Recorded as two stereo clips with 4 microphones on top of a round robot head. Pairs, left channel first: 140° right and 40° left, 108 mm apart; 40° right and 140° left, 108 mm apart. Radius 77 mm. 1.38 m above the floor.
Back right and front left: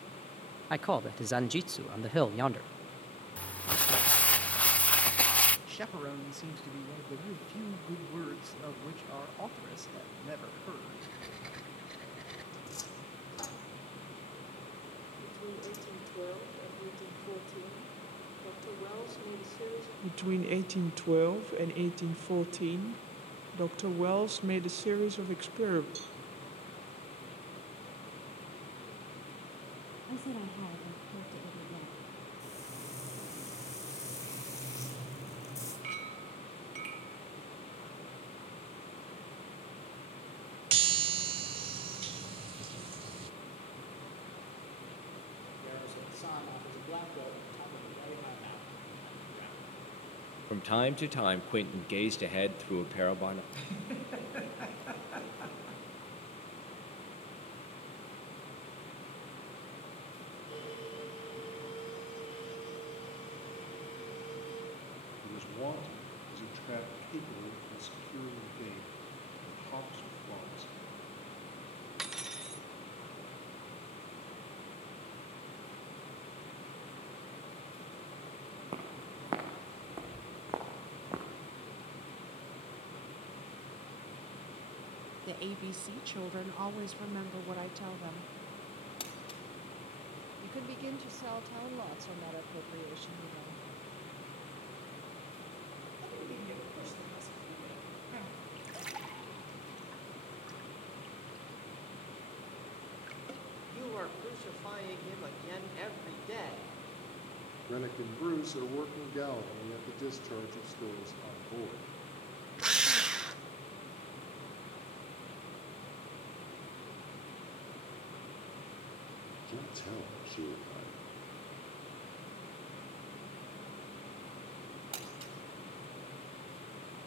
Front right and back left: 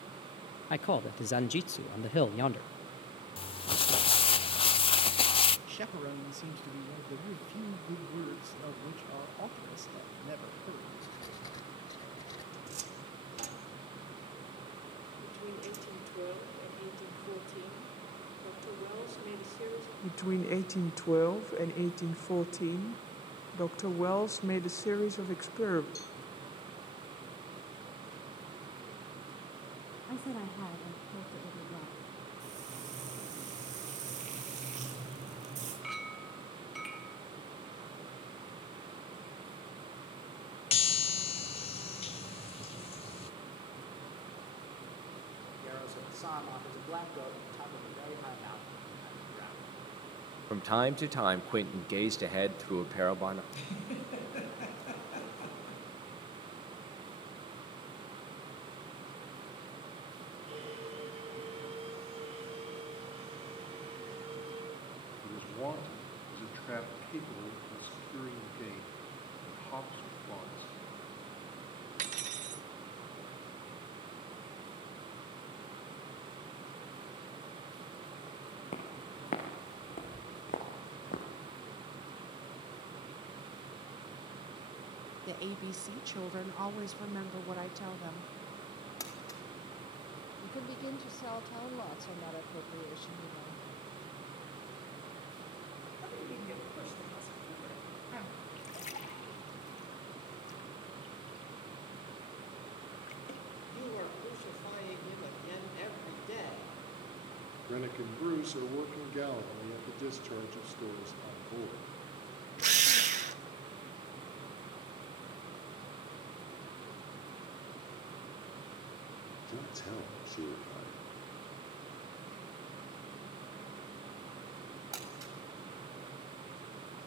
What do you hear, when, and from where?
0.7 s a man speaking: 55° right, 0.5 m
3.4 s crumpling: 65° right, 0.5 m
5.7 s a man speaking: 125° left, 1.7 m
11.0 s breathing: 35° right, 1.2 m
12.5 s a cupboard door: 160° left, 2 m
15.2 s a woman speaking: 165° left, 4 m
20.0 s a woman speaking: 25° left, 1.1 m
25.9 s a cowbell: 20° left, 1.4 m
30.1 s a woman speaking: 110° right, 2 m
32.4 s frying: 155° left, 9.5 m
35.8 s a clink: 50° left, 2 m
40.7 s a chime: straight ahead, 0.5 m
45.5 s a man speaking: 155° right, 5.5 m
50.5 s a man speaking: 160° right, 1.0 m
53.5 s a giggle: 60° right, 7.5 m
60.5 s a violin: 175° left, 9 m
65.2 s a man speaking: 115° right, 3 m
72.0 s cutlery clinking: 125° left, 1.2 m
78.7 s footsteps: 15° right, 6.5 m; by 81.3 s 30° right, 5 m
85.3 s a woman speaking: 85° left, 1.6 m
89.0 s crumpling: 100° right, 4 m
90.4 s a woman speaking: 15° left, 1.0 m
96.0 s a woman speaking: 65° left, 6.5 m
98.6 s a splash: 40° right, 2 m
103.7 s a man speaking: 55° right, 5 m
107.7 s a man speaking: 160° left, 3 m
112.6 s a drill: 125° left, 0.9 m
119.3 s a man speaking: 95° right, 4 m
124.9 s crumpling: 80° left, 7.5 m